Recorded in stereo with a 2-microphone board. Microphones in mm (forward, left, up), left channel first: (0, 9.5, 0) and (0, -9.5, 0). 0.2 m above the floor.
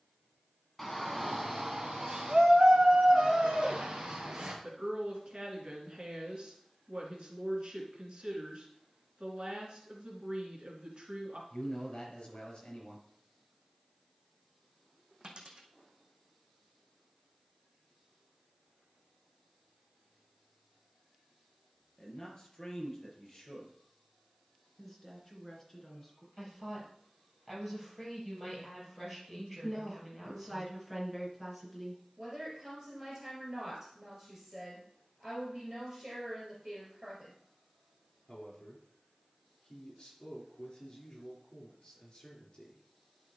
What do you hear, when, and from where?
0.8 s a shout: 10° left (ahead or behind), 1.8 m; by 4.5 s 70° right (ahead or behind), 3.5 m
4.6 s a woman speaking: 60° right (ahead or behind), 3 m
11.5 s a man speaking: 55° left (ahead or behind), 4 m
15.2 s a dropped coin: 70° right (ahead or behind), 1.6 m
22.0 s a man speaking: 25° left (ahead or behind), 3 m
24.8 s a woman speaking: 15° left (ahead or behind), 2.5 m
26.4 s a woman speaking: 10° left (ahead or behind), 4 m
29.6 s a woman speaking: 10° left (ahead or behind), 2.5 m
32.2 s a woman speaking: 10° right (ahead or behind), 3 m
38.3 s a man speaking: 45° left (ahead or behind), 4 m